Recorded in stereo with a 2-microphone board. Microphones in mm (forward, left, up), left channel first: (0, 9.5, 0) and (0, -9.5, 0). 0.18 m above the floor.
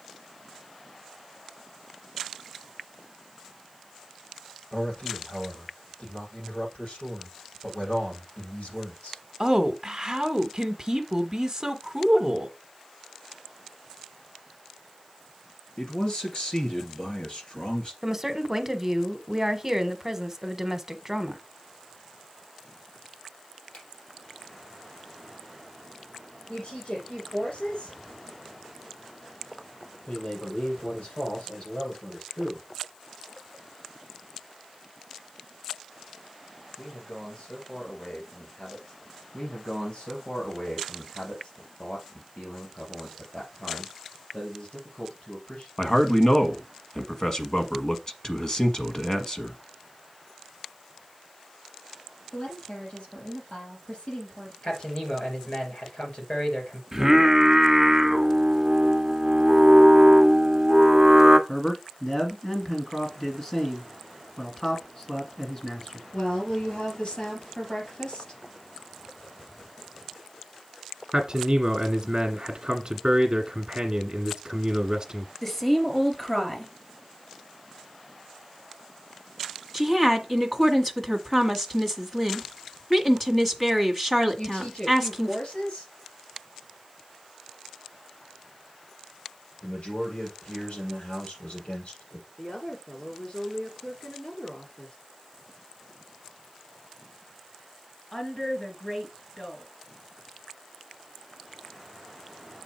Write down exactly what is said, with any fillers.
Dorothea, however, did not interrupt her story, but went on in these words. Oh, how can people be so cruel? It was succeeded by a strong... From a certain point of view, we are here in the presence of a domestic drama. You teach a few courses? We may believe what is false as well as what is true. We have gone so far away from the habits. We have gone so far away from the habits of thought and feeling prevalent at that time that it is difficult to appreciate. I hardly know, and Professor Bumper looked to Jacinto to answer. The wedding carriages were in the file, proceeding towards... Captain Nemo and his men had come to bury their... Herbert, Neb, and Pencroft did the same, while Top slept at his master. Well, will you have the samp for breakfast? Captain Nemo and his men had come to bury their companion in this communal resting. The same old cry. She had, in accordance with her promise to Missus Lynde, written to Miss Barry of Charlottetown, asking for courses. The majority of peers in the House was against the... The other fellow was only a clerk in another office. Under the great dome.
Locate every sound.
4.7 s a man speaking: 70° left (ahead or behind), 6 m
9.4 s a woman speaking: 20° right (ahead or behind), 1.1 m
15.8 s a man speaking: 60° left (ahead or behind), 2.5 m
18.0 s a woman speaking: 15° right (ahead or behind), 1.0 m
23.7 s a finger snap: 75° left (ahead or behind), 4.5 m
26.5 s a woman speaking: 55° left (ahead or behind), 4 m
30.1 s a man speaking: 60° left (ahead or behind), 5.5 m
36.8 s a man speaking: 50° left (ahead or behind), 4 m
39.3 s a man speaking: 50° left (ahead or behind), 4 m
45.8 s a man speaking: 35° left (ahead or behind), 1.2 m
52.3 s a woman speaking: 70° left (ahead or behind), 6 m
54.6 s a man speaking: 55° left (ahead or behind), 4 m
56.9 s singing: 15° right (ahead or behind), 1.2 m
61.5 s a man speaking: 20° left (ahead or behind), 1.9 m
66.1 s a woman speaking: 50° left (ahead or behind), 3.5 m
71.1 s a man speaking: 35° right (ahead or behind), 1.5 m
75.4 s a woman speaking: 20° left (ahead or behind), 2.5 m
79.7 s a woman speaking: 10° left (ahead or behind), 1.5 m
84.4 s a woman speaking: 65° left (ahead or behind), 4 m
89.6 s a man speaking: 60° left (ahead or behind), 5.5 m
92.4 s a woman speaking: 45° left (ahead or behind), 2 m
98.1 s a woman speaking: 30° left (ahead or behind), 2 m